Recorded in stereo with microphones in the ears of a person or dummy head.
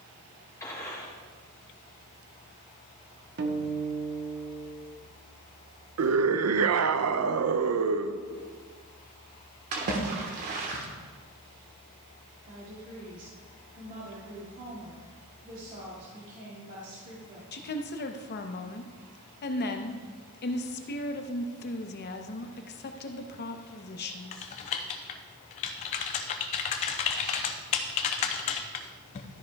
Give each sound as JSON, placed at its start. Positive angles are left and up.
{"t": 0.6, "sound": "a gunshot", "side_deg": 15, "distance_m": 3.0}
{"t": 3.4, "sound": "a guitar", "side_deg": -55, "distance_m": 1.1}
{"t": 6.0, "sound": "a scream", "side_deg": -80, "distance_m": 0.5}
{"t": 9.7, "sound": "a splash", "side_deg": -45, "distance_m": 1.3}
{"t": 12.5, "sound": "a woman speaking", "side_deg": -40, "distance_m": 2.0}
{"t": 17.5, "sound": "a woman speaking", "side_deg": 50, "distance_m": 0.8}
{"t": 24.3, "sound": "typing on a keyboard", "side_deg": 35, "distance_m": 0.6}